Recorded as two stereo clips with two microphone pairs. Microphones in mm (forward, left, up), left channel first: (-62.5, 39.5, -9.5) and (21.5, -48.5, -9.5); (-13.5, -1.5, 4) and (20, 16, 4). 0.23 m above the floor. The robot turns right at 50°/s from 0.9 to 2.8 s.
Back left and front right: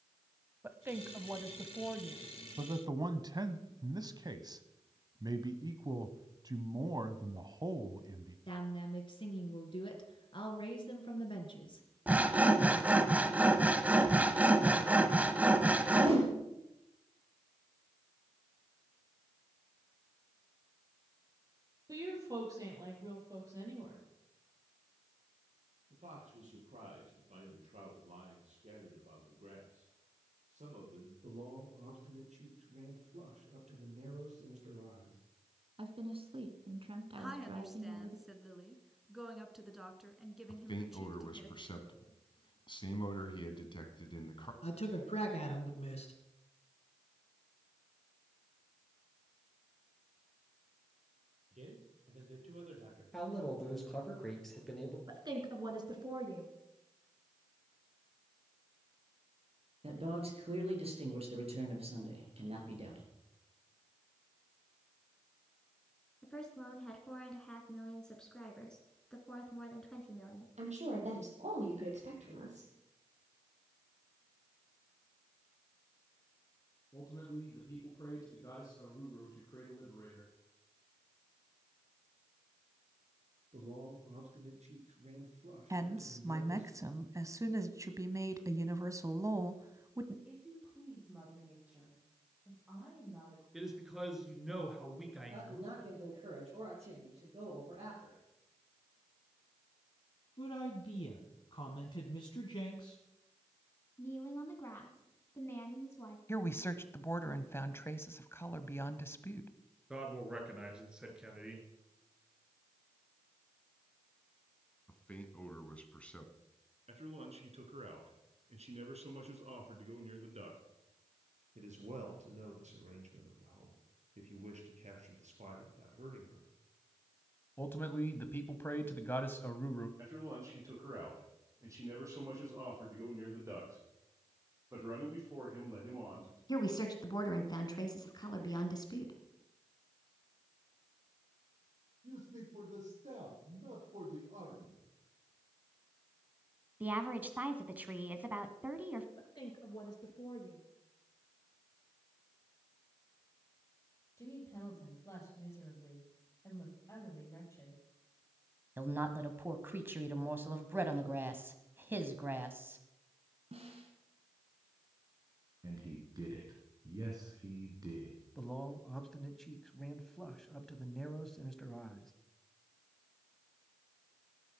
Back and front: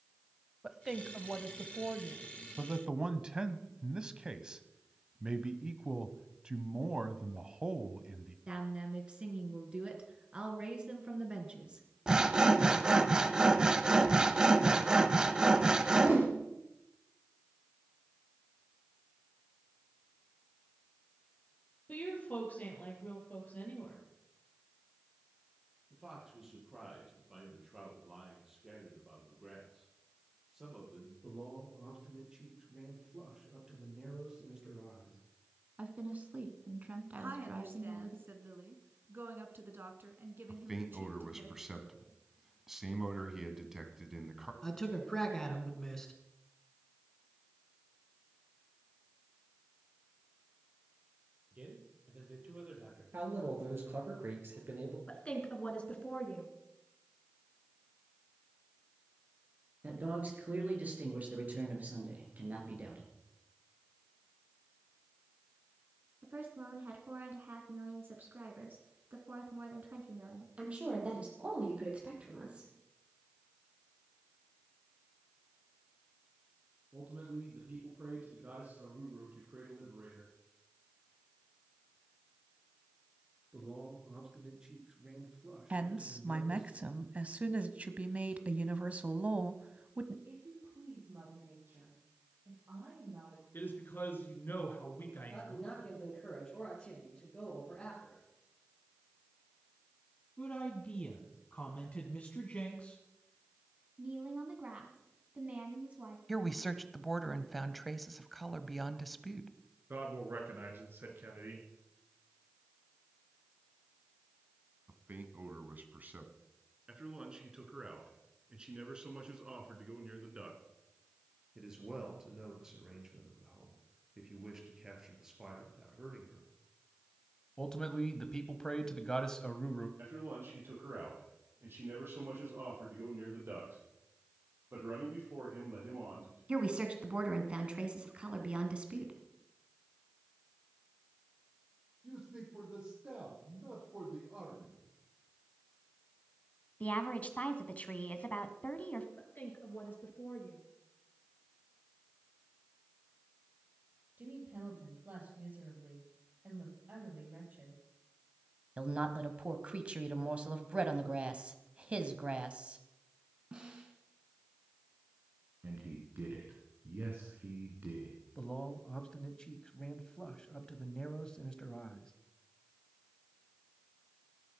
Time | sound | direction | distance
0.6 | a woman speaking | 30° right | 1.0 m
2.6 | a man speaking | 40° right | 1.1 m
8.5 | a woman speaking | 90° left | 3.5 m
12.1 | sawing | straight ahead | 0.9 m
15.9 | a whoosh | 10° right | 4.5 m
21.9 | a woman speaking | 105° right | 5.5 m
25.9 | a man speaking | 50° right | 7.5 m
31.2 | a man speaking | 45° right | 7 m
35.8 | a woman speaking | 20° right | 2.0 m
37.2 | a woman speaking | 40° left | 2 m
40.5 | a man speaking | 105° left | 2.5 m
44.6 | a man speaking | 135° left | 3 m
51.5 | a man speaking | 30° right | 5 m
53.1 | a man speaking | 45° left | 5.5 m
55.1 | a woman speaking | 95° right | 3.5 m
59.8 | a man speaking | 15° right | 5 m
66.2 | a woman speaking | 50° left | 2.5 m
70.6 | a woman speaking | 30° right | 6 m
76.9 | a man speaking | 70° left | 6.5 m
83.5 | a man speaking | 45° right | 4 m
85.7 | a woman speaking | straight ahead | 1.2 m
90.2 | a woman speaking | 30° left | 6.5 m
93.5 | a man speaking | 135° right | 3.5 m
95.3 | a man speaking | 80° right | 6 m
100.4 | a man speaking | 170° left | 1.9 m
104.0 | a woman speaking | 70° left | 1.8 m
106.3 | a woman speaking | 130° left | 0.9 m
109.9 | a man speaking | 35° left | 4 m
114.9 | a man speaking | 55° left | 2 m
116.9 | a man speaking | 40° right | 3 m
121.5 | a man speaking | 45° right | 4.5 m
127.6 | a man speaking | 175° left | 1.0 m
130.0 | a man speaking | 20° left | 7.5 m
136.5 | a woman speaking | 85° left | 2 m
142.0 | a man speaking | 35° right | 7.5 m
146.8 | a woman speaking | 120° right | 1.6 m
149.2 | a woman speaking | 175° right | 4.5 m
154.2 | a woman speaking | 65° left | 7 m
158.8 | a woman speaking | 10° left | 1.4 m
163.5 | a snare drum | 30° right | 2.5 m
165.6 | a man speaking | 10° left | 3 m
168.3 | a man speaking | 145° right | 1.1 m